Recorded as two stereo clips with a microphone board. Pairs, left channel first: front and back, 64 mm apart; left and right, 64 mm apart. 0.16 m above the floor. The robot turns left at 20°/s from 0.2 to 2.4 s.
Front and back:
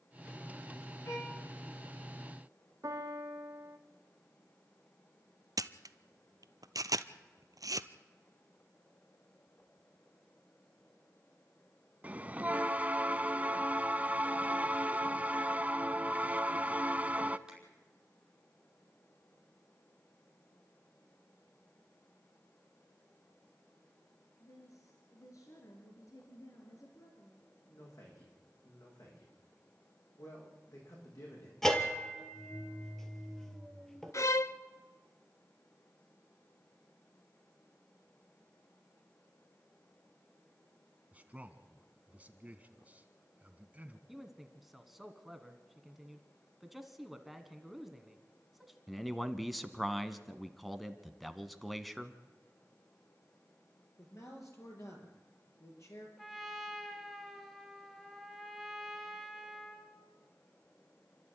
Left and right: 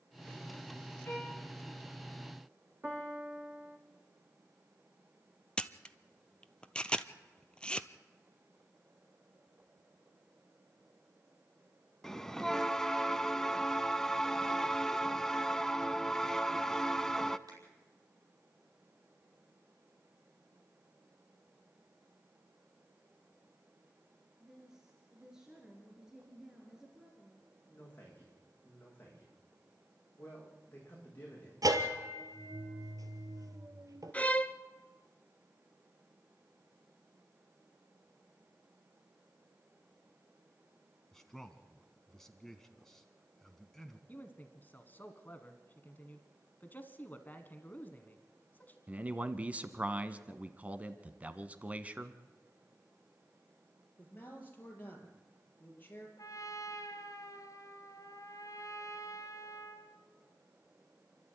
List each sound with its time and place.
1.1 s a violin: 35° left, 7.5 m; by 1.3 s 25° left, 7.5 m
2.8 s a piano: 145° right, 3 m
5.6 s a camera shutter: 165° left, 0.7 m
12.0 s a bell: 165° left, 0.6 m
17.5 s a finger snap: 100° right, 5 m
24.4 s a woman speaking: 10° right, 3 m
27.6 s a man speaking: 25° left, 8.5 m
31.6 s a bell: 85° right, 1.8 m
34.1 s a violin: 25° left, 0.7 m
41.1 s a man speaking: 165° left, 1.0 m
44.1 s a man speaking: 95° left, 1.6 m
48.9 s a man speaking: 90° right, 1.0 m
54.0 s a man speaking: 35° left, 4.5 m
56.2 s a trumpet: 85° left, 2 m